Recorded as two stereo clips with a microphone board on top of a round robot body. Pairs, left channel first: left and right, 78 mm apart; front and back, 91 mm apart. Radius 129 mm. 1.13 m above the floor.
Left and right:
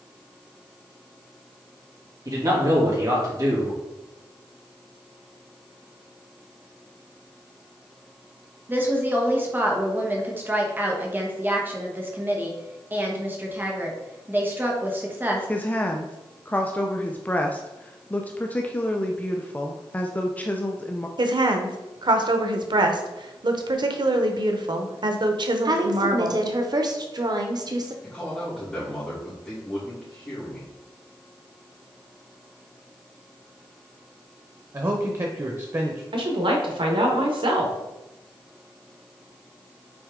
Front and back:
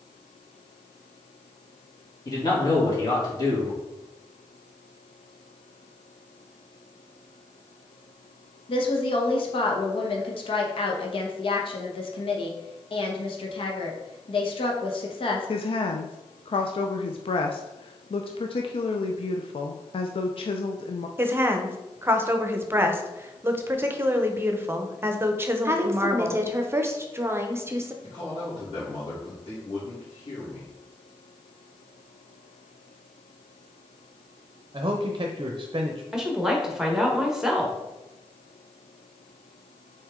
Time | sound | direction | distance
2.2 | a man speaking | 45° right | 3 m
8.7 | a woman speaking | 25° right | 1.1 m
15.5 | a woman speaking | 20° left | 0.6 m
21.2 | a woman speaking | 115° right | 0.9 m
25.6 | a woman speaking | 120° right | 0.8 m
28.0 | a man speaking | 15° left | 3 m
34.7 | a man speaking | 140° right | 0.7 m
36.1 | a woman speaking | 95° right | 1.4 m